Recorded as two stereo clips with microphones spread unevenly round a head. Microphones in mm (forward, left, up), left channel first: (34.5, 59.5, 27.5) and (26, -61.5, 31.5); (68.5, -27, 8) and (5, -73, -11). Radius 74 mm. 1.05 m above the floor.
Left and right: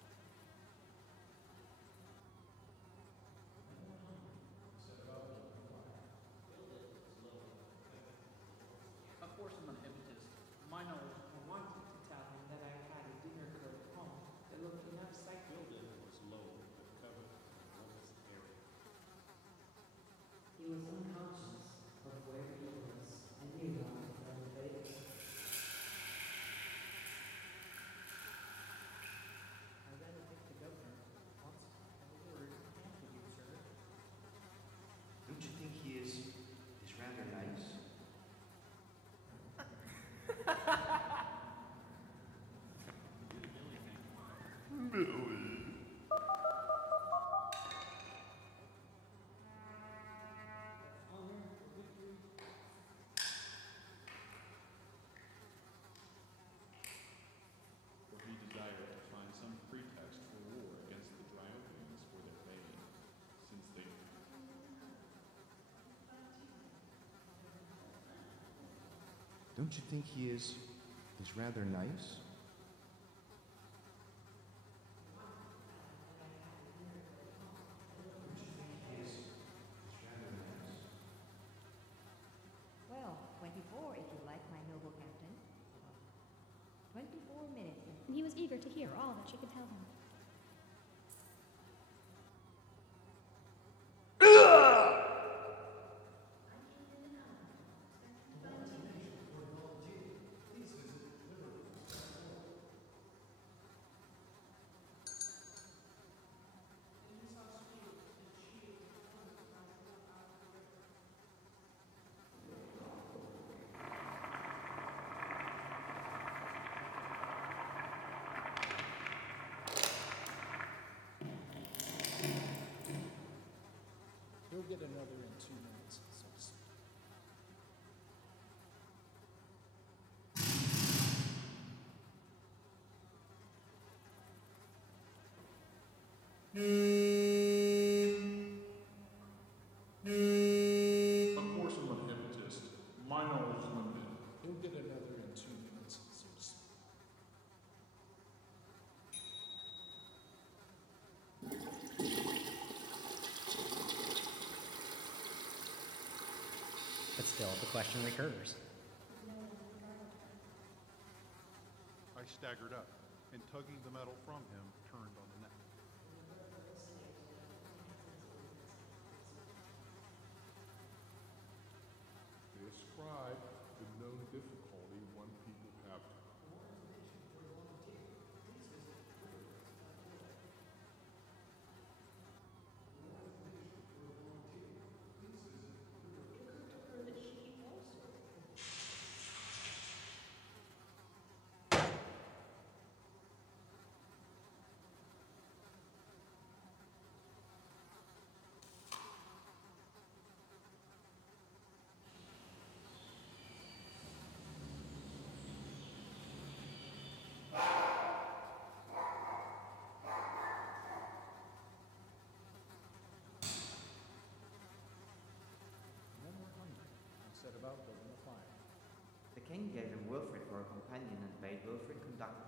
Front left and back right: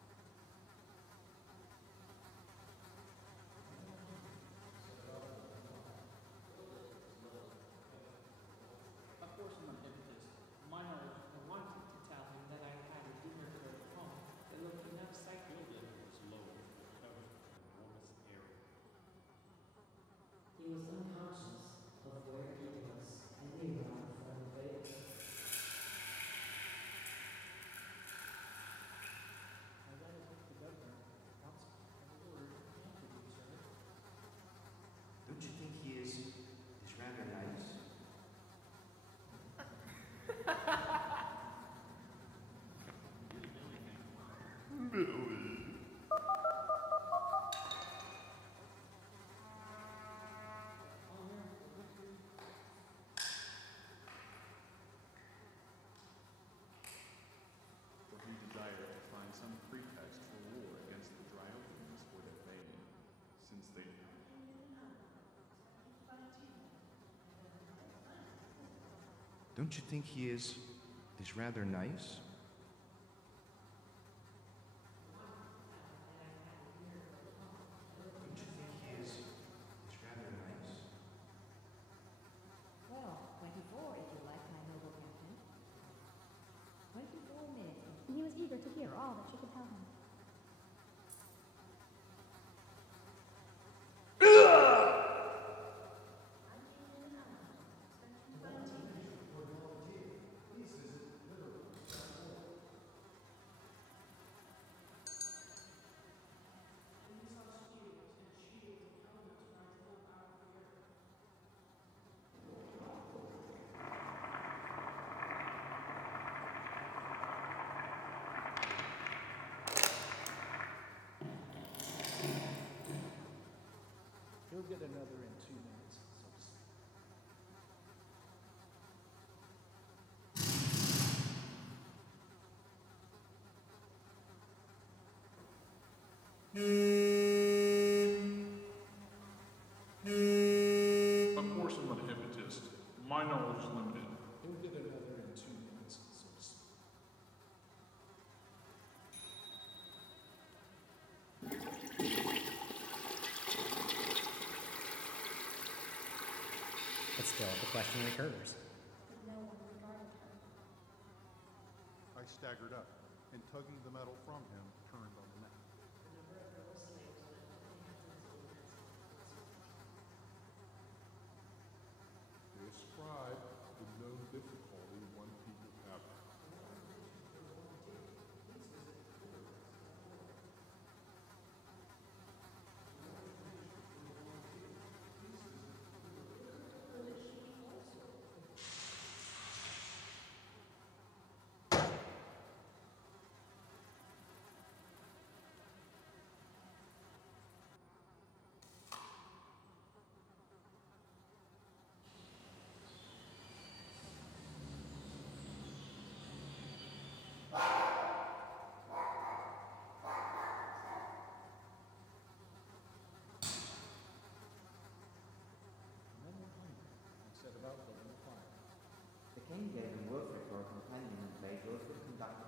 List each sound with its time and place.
3.6 s a man speaking: 75° left, 7 m
6.5 s a man speaking: 55° left, 4.5 m
9.2 s a man speaking: 170° left, 1.7 m
11.3 s a woman speaking: 155° right, 1.7 m
15.5 s a man speaking: 35° left, 1.7 m
20.6 s a man speaking: 175° right, 2.5 m
24.8 s frying: 20° right, 3.5 m
29.8 s a man speaking: 160° left, 1.5 m
35.3 s a man speaking: 10° right, 3 m
39.3 s laughter: 160° right, 0.8 m
46.1 s a phone buzzing: 45° left, 1.1 m
47.5 s dishes clattering: 125° right, 1.5 m
49.3 s a trumpet: 105° right, 3.5 m
50.8 s a man speaking: 85° left, 1.4 m
52.4 s a crack: 110° left, 4 m
58.1 s a man speaking: 130° right, 1.4 m
64.0 s a woman speaking: 95° right, 5.5 m
69.6 s a man speaking: 65° right, 0.6 m
75.0 s a woman speaking: 130° right, 6 m
78.2 s a man speaking: 50° right, 3.5 m
82.9 s a woman speaking: 10° left, 1.0 m
88.1 s a woman speaking: 115° left, 0.5 m
91.1 s keys jangling: 120° right, 1.8 m
94.2 s a scream: 65° left, 0.7 m
96.5 s a woman speaking: 100° right, 3.5 m
98.3 s a man speaking: 70° left, 5.5 m
101.7 s a door slam: 160° right, 5.5 m
105.1 s a bell: 35° left, 1.1 m
107.0 s a woman speaking: 25° left, 5.5 m
112.3 s boiling: 165° left, 3 m
113.7 s boiling: 5° right, 1.4 m
119.7 s crumpling: 95° right, 0.8 m
121.2 s dripping: 90° left, 2 m
124.5 s a man speaking: 140° left, 0.7 m
130.3 s a drill: 25° left, 6.5 m
135.4 s a phone buzzing: 20° right, 2 m
141.4 s a man speaking: 45° right, 2 m
144.4 s a man speaking: 65° left, 1.4 m
149.1 s a bicycle bell: 70° left, 5.5 m
151.4 s a toilet flushing: 40° right, 0.8 m
157.2 s a man speaking: 20° right, 0.6 m
159.1 s a woman speaking: 100° right, 2.5 m
162.2 s a man speaking: 10° right, 0.6 m
166.0 s a woman speaking: 70° right, 3.5 m
172.6 s a man speaking: 25° right, 0.9 m
176.4 s a man speaking: 40° left, 3.5 m
182.9 s a man speaking: 120° right, 6.5 m
186.3 s a woman speaking: 5° left, 3 m
188.6 s crumpling: 55° left, 5 m
191.7 s a gunshot: 5° right, 0.5 m
198.6 s chewing: 65° left, 1.2 m
202.0 s a bird: 145° right, 6.5 m
207.5 s a dog barking: 115° right, 7 m
213.4 s a clap: 135° right, 5.5 m
216.1 s a man speaking: 60° left, 0.9 m
219.4 s a man speaking: straight behind, 1.3 m